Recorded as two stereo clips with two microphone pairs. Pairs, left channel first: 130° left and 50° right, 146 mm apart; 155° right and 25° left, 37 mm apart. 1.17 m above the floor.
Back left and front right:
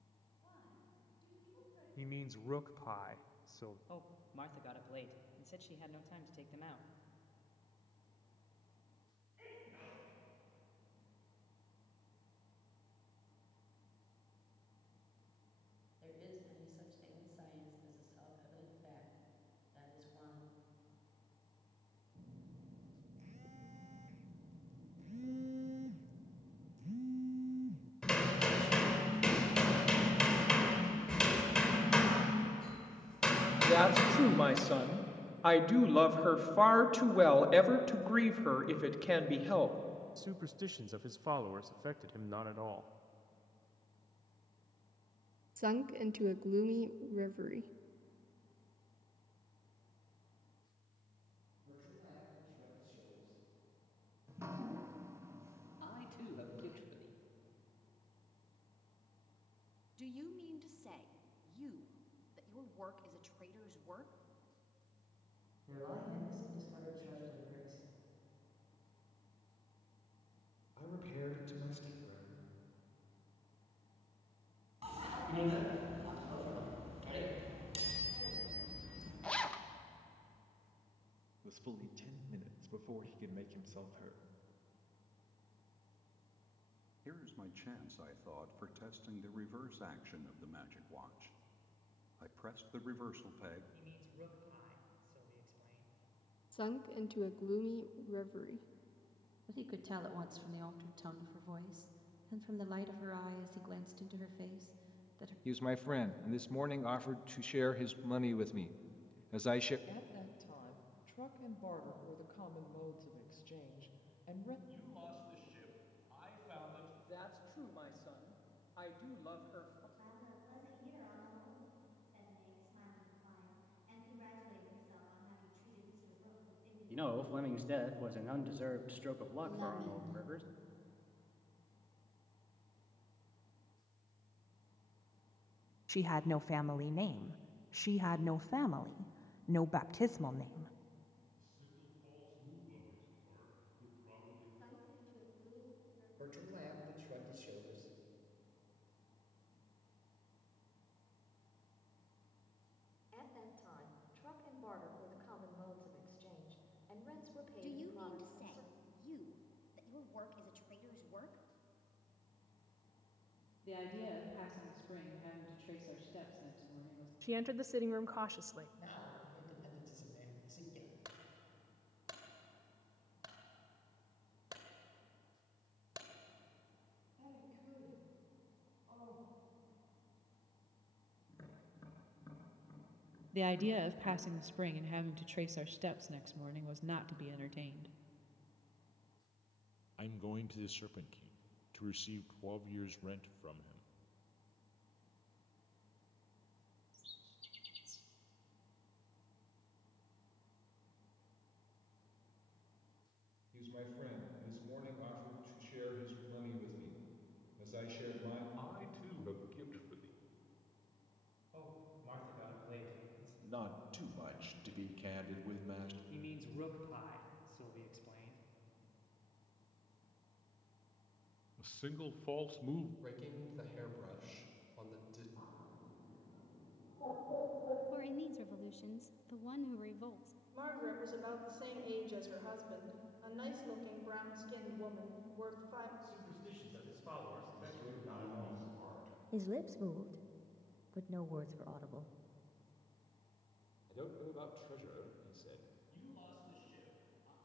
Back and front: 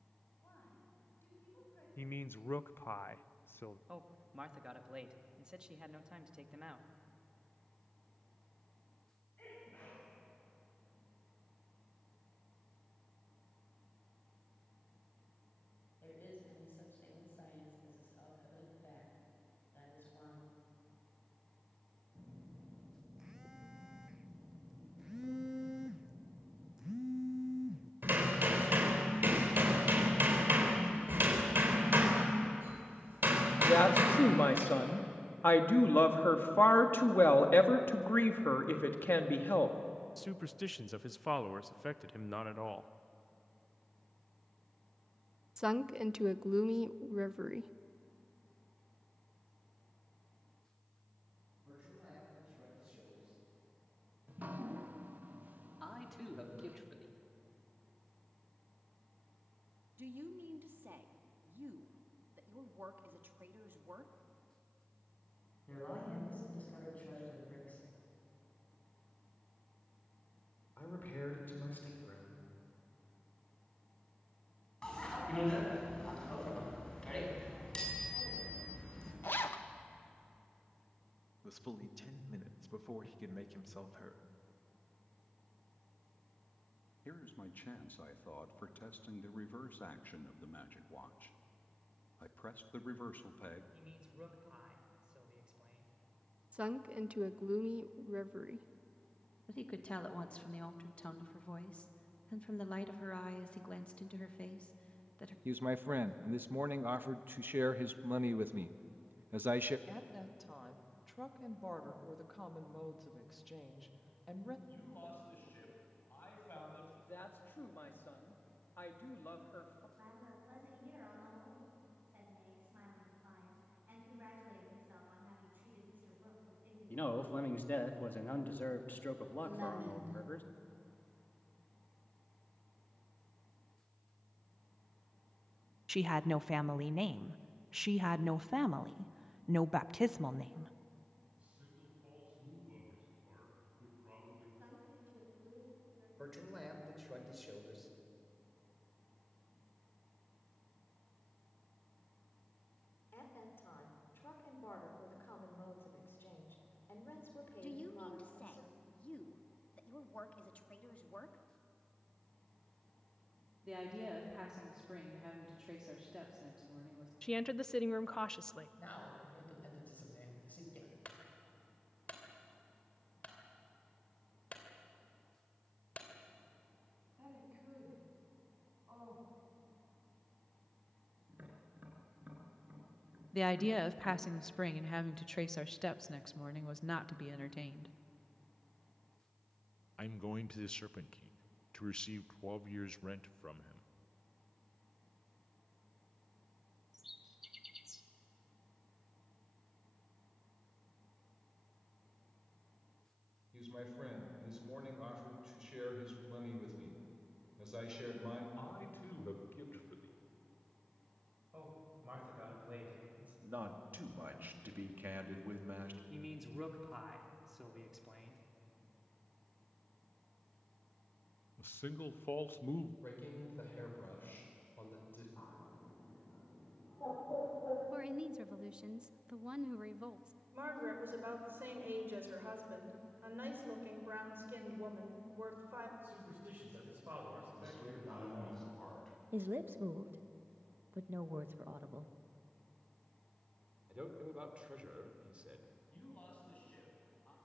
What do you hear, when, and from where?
0.4 s a woman speaking: 170° right, 8 m
2.0 s a man speaking: 165° right, 0.6 m
3.9 s a man speaking: 90° left, 1.5 m
9.4 s a sneeze: 125° right, 8.5 m
16.0 s a woman speaking: 135° right, 8.5 m
22.1 s a phone buzzing: 50° right, 0.6 m
28.0 s hammering: 50° left, 3.5 m
33.6 s a woman speaking: 135° right, 1.6 m
40.2 s a man speaking: 75° right, 0.5 m
45.6 s a woman speaking: 50° right, 0.6 m
51.6 s a man speaking: 50° right, 9.5 m
54.3 s dripping: 20° left, 0.6 m
55.8 s a man speaking: 110° left, 3 m
60.0 s a woman speaking: 40° left, 1.6 m
65.7 s a man speaking: 110° right, 8 m
70.8 s a man speaking: 170° left, 4.5 m
74.8 s a bicycle bell: 90° right, 7 m
79.2 s a zipper: 145° right, 1.1 m
81.4 s a man speaking: 70° right, 1.6 m
87.0 s a man speaking: 120° right, 1.3 m
93.7 s a man speaking: 40° right, 4.5 m
96.5 s a woman speaking: 80° left, 1.0 m
99.5 s a woman speaking: 105° right, 1.7 m
105.5 s a man speaking: 50° left, 0.8 m
109.9 s a woman speaking: 110° left, 2.0 m
114.7 s a man speaking: 130° right, 6 m
117.0 s a woman speaking: 165° right, 2.5 m
120.0 s a woman speaking: 20° right, 9 m
126.9 s a man speaking: 125° right, 1.6 m
129.4 s a woman speaking: 5° right, 3 m
135.9 s a woman speaking: 95° left, 0.5 m
141.3 s a man speaking: 35° right, 7.5 m
144.6 s a woman speaking: 55° left, 9 m
146.2 s a man speaking: 65° right, 5 m
153.1 s a woman speaking: 150° right, 4 m
157.6 s a woman speaking: 155° left, 1.7 m
163.6 s a woman speaking: 95° left, 2.5 m
167.2 s a woman speaking: 100° right, 0.5 m
168.8 s a man speaking: 160° left, 5.5 m
171.1 s a clunk: 110° right, 2.5 m
177.2 s a woman speaking: 15° right, 9.5 m
181.3 s tapping: 65° left, 4.5 m
183.3 s a woman speaking: 80° right, 0.8 m
190.0 s a man speaking: 145° left, 0.5 m
196.9 s a bird: 55° right, 1.3 m
203.5 s a man speaking: 50° right, 5 m
208.6 s a man speaking: 150° right, 3 m
211.5 s a man speaking: 25° right, 6.5 m
213.4 s a man speaking: straight ahead, 2.5 m
216.1 s a man speaking: 105° left, 2 m
221.6 s a man speaking: 150° right, 0.9 m
223.0 s a man speaking: 135° right, 5.5 m
225.4 s a bird: 170° left, 10 m
227.9 s a woman speaking: 90° left, 0.9 m
230.5 s a woman speaking: 10° left, 4 m
236.0 s a man speaking: 40° left, 5.5 m
237.5 s a man speaking: 80° right, 7.5 m
239.3 s a woman speaking: 25° left, 1.2 m
243.9 s a man speaking: 80° left, 3 m
245.9 s a man speaking: 155° left, 8 m